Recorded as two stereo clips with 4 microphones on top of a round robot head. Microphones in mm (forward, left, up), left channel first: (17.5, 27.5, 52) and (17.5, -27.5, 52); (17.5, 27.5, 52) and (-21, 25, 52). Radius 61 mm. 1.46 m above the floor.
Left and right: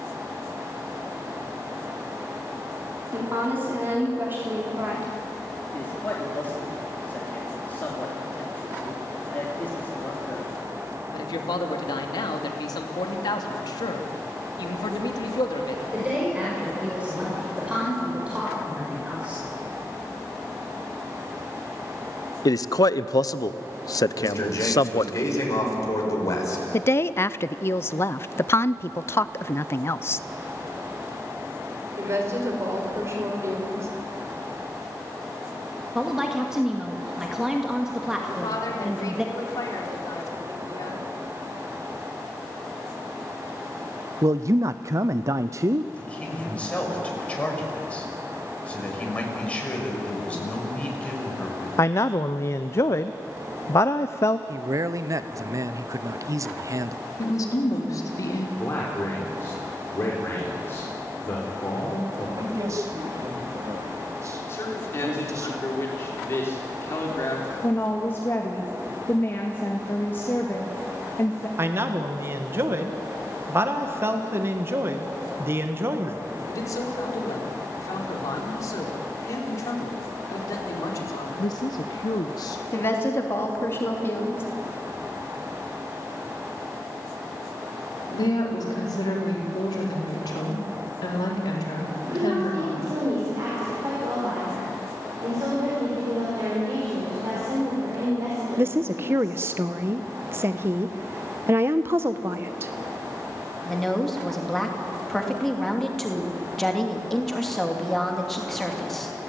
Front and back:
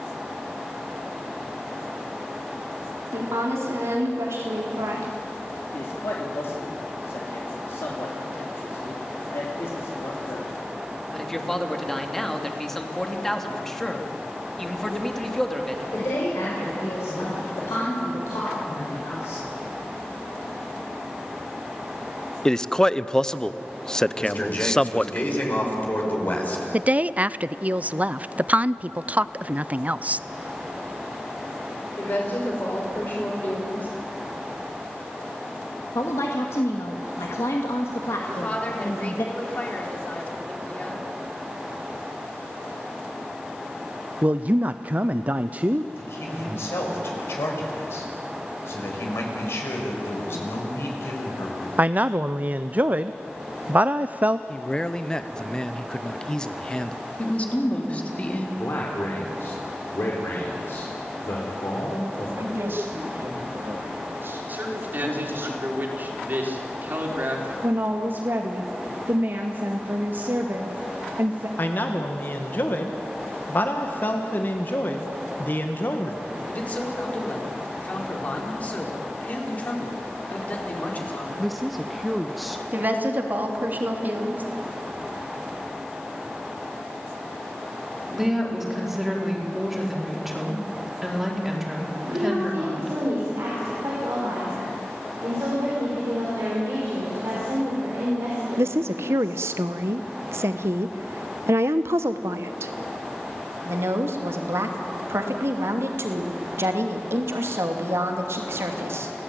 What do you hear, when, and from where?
3.1 s a woman speaking: 155° right, 3.5 m
5.7 s a man speaking: 25° left, 3.5 m
11.1 s a man speaking: 85° left, 3 m
15.9 s a woman speaking: 20° right, 5 m
22.4 s a man speaking: 80° left, 0.8 m
24.2 s a man speaking: 50° left, 6 m
26.7 s a woman speaking: 135° left, 0.7 m
32.0 s a woman speaking: 50° right, 5 m
36.0 s a woman speaking: 10° right, 1.8 m
38.2 s a woman speaking: 60° left, 4.5 m
44.2 s a man speaking: 125° right, 0.5 m
46.0 s a man speaking: 20° left, 6 m
51.8 s a man speaking: 135° left, 0.5 m
54.5 s a man speaking: 65° right, 0.9 m
57.2 s a woman speaking: 60° left, 4 m
58.6 s a man speaking: 35° left, 4 m
62.4 s a man speaking: 135° right, 3.5 m
64.5 s a man speaking: 145° left, 4.5 m
67.6 s a woman speaking: 150° left, 1.9 m
71.6 s a man speaking: 45° right, 1.6 m
76.5 s a man speaking: 55° left, 5 m
81.4 s a woman speaking: 95° left, 0.9 m
82.7 s a woman speaking: 145° left, 3.5 m
88.1 s a woman speaking: 105° left, 4.5 m
92.0 s a woman speaking: 140° right, 5.5 m
98.6 s a woman speaking: 150° right, 0.9 m
103.7 s a woman speaking: 175° left, 2.5 m